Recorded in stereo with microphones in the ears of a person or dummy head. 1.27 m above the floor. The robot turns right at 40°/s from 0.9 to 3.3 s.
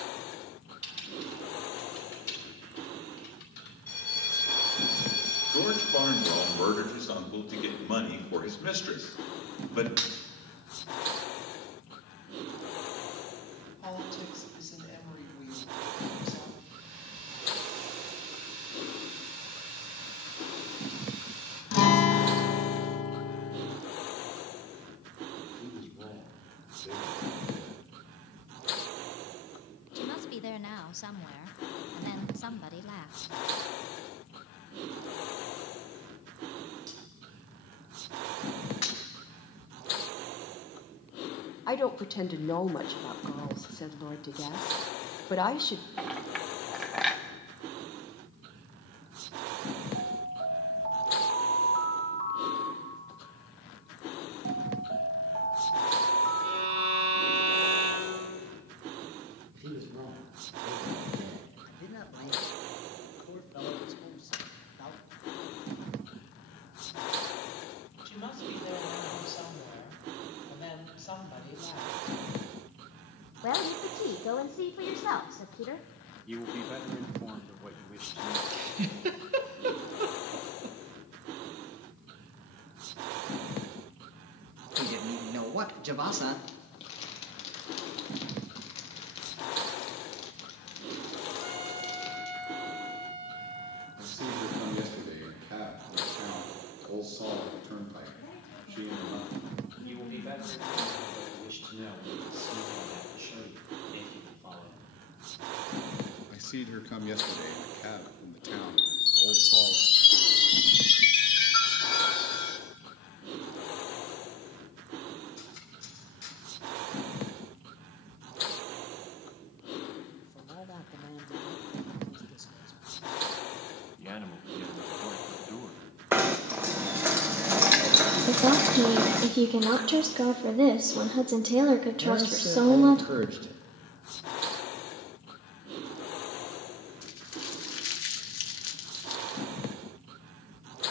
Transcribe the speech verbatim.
George Barnwell murdered his uncle to get money for his mistress, but politics is an emery wheel. He was wrong. She must be there now somewhere, and then somebody laughed. I don't pretend to know much about girls, said Lord De Guest, but I should... He was wrong. They were all dead. I did not blame him. The poor fellow was homesick. Without... She must be there now somewhere. And then somebody laughed. Well, here's the key. Go and see for yourself, said Peter. You will be better informed of what you wish to know. He didn't even know what Javasa. I seen her come yesterday in a cab from the town to Old Salt at the turnpike. She and her mother. You will be better informed of what you wish to know when you see what I have to show you, if you will follow me. I seen her come yesterday in a cab from the town to Old Salt. From all that, the man did not break off his discourse with Susan. The animal began to bark at the door. It's up to me. If you cannot trust God for this, when Hudson Taylor could trust for so much. Encouraged him.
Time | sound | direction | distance
0.8 | typing on a keyboard | 35° right (ahead or behind) | 5.5 m
3.9 | a bell | 20° left (ahead or behind) | 4 m
5.5 | a man speaking | 85° left | 2.5 m
10.0 | breaking glass | 65° right (ahead or behind) | 1.5 m
13.8 | a woman speaking | 30° left (ahead or behind) | 7.5 m
16.6 | a hair dryer | 35° right (ahead or behind) | 2.5 m
21.7 | a guitar | 85° left | 1.0 m
25.5 | a man speaking | 5° left (ahead or behind) | 3 m
29.9 | a woman speaking | 75° left (ahead or behind) | 0.5 m
36.9 | cutlery clinking | 15° right (ahead or behind) | 6 m
38.8 | breaking glass | 30° left (ahead or behind) | 1.7 m
41.7 | a woman speaking | 15° left (ahead or behind) | 0.5 m
46.0 | a clink | 5° left (ahead or behind) | 0.8 m
50.0 | an alarm | 75° right (ahead or behind) | 3 m
56.4 | a violin | 30° right (ahead or behind) | 5.5 m
59.5 | a man speaking | 65° right (ahead or behind) | 3.5 m
61.7 | a man speaking | 60° left (ahead or behind) | 1.1 m
64.3 | snoring | 80° left | 1.6 m
68.0 | a woman speaking | 40° left (ahead or behind) | 3.5 m
73.4 | a woman speaking | 65° left (ahead or behind) | 0.5 m
76.3 | a man speaking | 10° right (ahead or behind) | 0.8 m
78.5 | a giggle | 40° right (ahead or behind) | 0.8 m
84.8 | a man speaking | 60° right (ahead or behind) | 0.9 m
86.4 | crumpling | 40° left (ahead or behind) | 1.8 m
91.4 | a trumpet | 20° right (ahead or behind) | 1.0 m
94.0 | a man speaking | 80° right | 3 m
98.2 | a woman speaking | 70° left (ahead or behind) | 4.5 m
99.8 | a man speaking | 10° right (ahead or behind) | 5.5 m
106.3 | a man speaking | 60° left (ahead or behind) | 0.7 m
108.8 | a chime | 35° left (ahead or behind) | 0.9 m
115.4 | cutlery clinking | 85° left | 4 m
120.2 | a man speaking | 20° left (ahead or behind) | 0.7 m
124.0 | a man speaking | 5° left (ahead or behind) | 0.7 m
126.1 | knocking | 15° right (ahead or behind) | 0.7 m
128.3 | a woman speaking | 30° right (ahead or behind) | 0.9 m
132.0 | a man speaking | 20° right (ahead or behind) | 0.5 m
137.0 | crumpling | 65° left (ahead or behind) | 1.1 m